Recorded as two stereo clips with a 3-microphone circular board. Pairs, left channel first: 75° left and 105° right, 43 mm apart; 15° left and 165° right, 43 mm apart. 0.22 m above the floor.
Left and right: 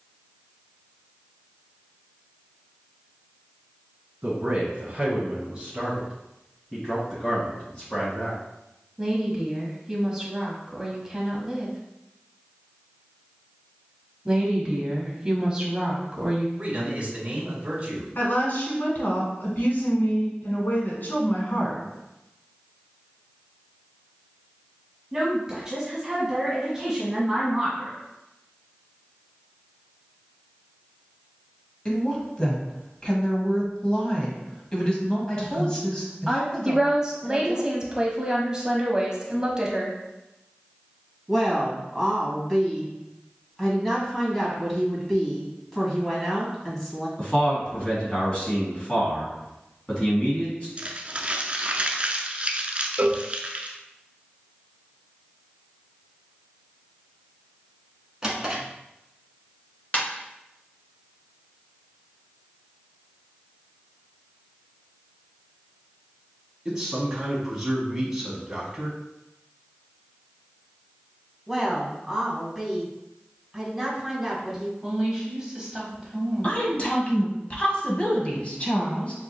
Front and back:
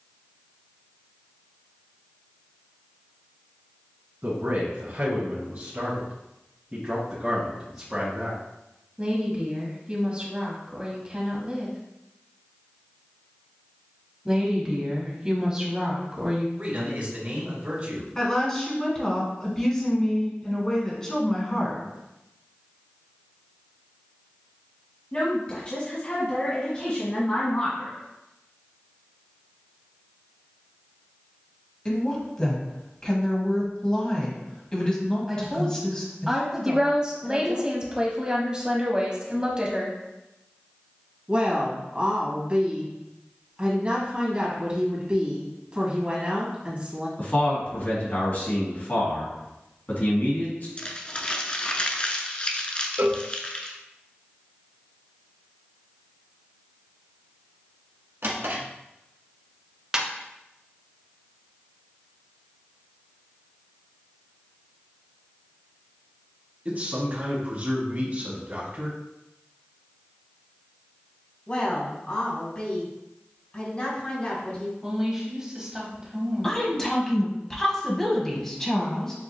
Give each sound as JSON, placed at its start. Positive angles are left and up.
{"t": 4.2, "sound": "a man speaking", "azimuth_deg": -140, "distance_m": 1.9}
{"t": 9.0, "sound": "a woman speaking", "azimuth_deg": -165, "distance_m": 1.0}
{"t": 14.2, "sound": "a woman speaking", "azimuth_deg": -130, "distance_m": 1.0}
{"t": 16.6, "sound": "a man speaking", "azimuth_deg": -150, "distance_m": 1.9}
{"t": 18.1, "sound": "a woman speaking", "azimuth_deg": 85, "distance_m": 1.7}
{"t": 25.1, "sound": "a woman speaking", "azimuth_deg": -35, "distance_m": 1.6}
{"t": 31.9, "sound": "a woman speaking", "azimuth_deg": 45, "distance_m": 1.2}
{"t": 35.3, "sound": "a woman speaking", "azimuth_deg": 120, "distance_m": 1.5}
{"t": 36.6, "sound": "a woman speaking", "azimuth_deg": -140, "distance_m": 1.0}
{"t": 41.3, "sound": "a woman speaking", "azimuth_deg": 155, "distance_m": 1.8}
{"t": 47.2, "sound": "a man speaking", "azimuth_deg": 25, "distance_m": 2.0}
{"t": 50.8, "sound": "crumpling", "azimuth_deg": -50, "distance_m": 0.6}
{"t": 53.0, "sound": "a cowbell", "azimuth_deg": -145, "distance_m": 0.5}
{"t": 58.2, "sound": "a drawer", "azimuth_deg": -175, "distance_m": 1.0}
{"t": 59.9, "sound": "a ringtone", "azimuth_deg": 120, "distance_m": 1.7}
{"t": 66.7, "sound": "a man speaking", "azimuth_deg": 175, "distance_m": 1.5}
{"t": 71.5, "sound": "a woman speaking", "azimuth_deg": -20, "distance_m": 1.8}
{"t": 74.8, "sound": "a woman speaking", "azimuth_deg": -140, "distance_m": 1.5}
{"t": 76.4, "sound": "a woman speaking", "azimuth_deg": 80, "distance_m": 1.1}